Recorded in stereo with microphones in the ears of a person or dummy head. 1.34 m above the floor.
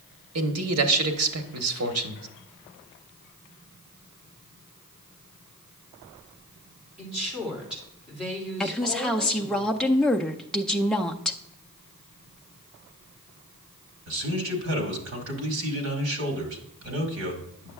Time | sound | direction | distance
0.3 | a man speaking | 80° right | 1.1 m
7.0 | a woman speaking | 5° right (ahead or behind) | 2.5 m
8.6 | a woman speaking | 10° left (ahead or behind) | 0.5 m
14.1 | a man speaking | 80° right | 1.9 m